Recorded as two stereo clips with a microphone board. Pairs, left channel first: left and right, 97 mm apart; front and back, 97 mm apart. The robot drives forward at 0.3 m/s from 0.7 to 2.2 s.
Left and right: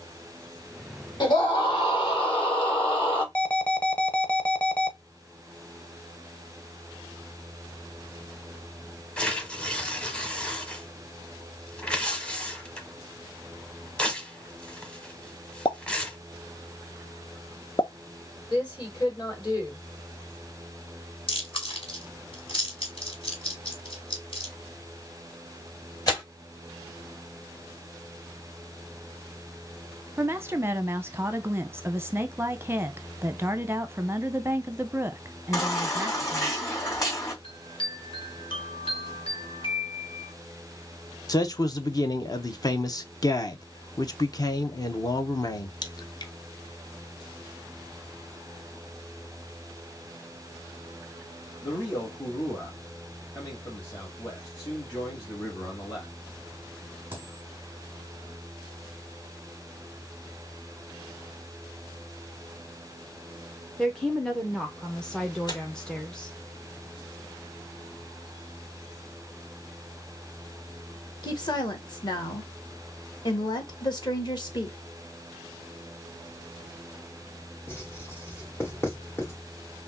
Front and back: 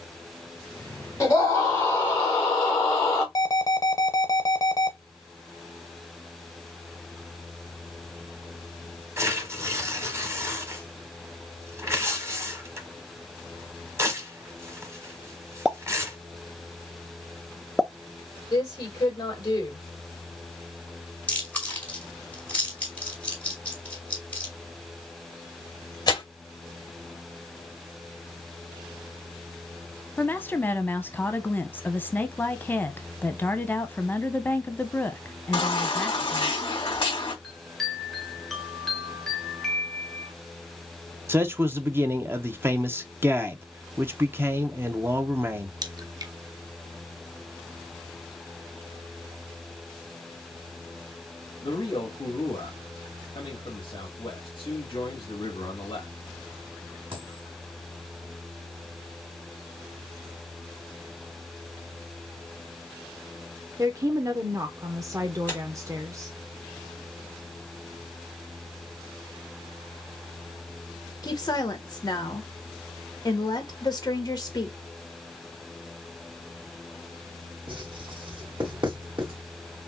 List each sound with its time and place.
1.2 s a scream: 55° left, 2 m; by 3.2 s 65° left, 2 m
3.4 s an alarm: 20° left, 0.7 m
9.2 s tearing paper: 160° left, 1.0 m
15.7 s a pop: 95° left, 0.6 m
18.5 s a woman speaking: 50° left, 3 m
21.3 s chewing: 70° left, 2 m
26.1 s tearing paper: 45° left, 2.0 m
30.2 s a woman speaking: 50° right, 0.6 m
35.5 s a baby crying: 35° left, 3 m
37.4 s a chime: 85° left, 0.9 m
41.3 s a man speaking: 120° left, 0.7 m
45.8 s a crack: 135° left, 0.6 m
51.6 s a man speaking: 40° left, 2 m
57.1 s a dropped coin: 155° right, 1.7 m
63.8 s a woman speaking: 170° left, 0.6 m
65.5 s tearing paper: 65° left, 1.4 m
71.2 s a woman speaking: 50° left, 1.3 m
77.7 s writing: 155° left, 1.6 m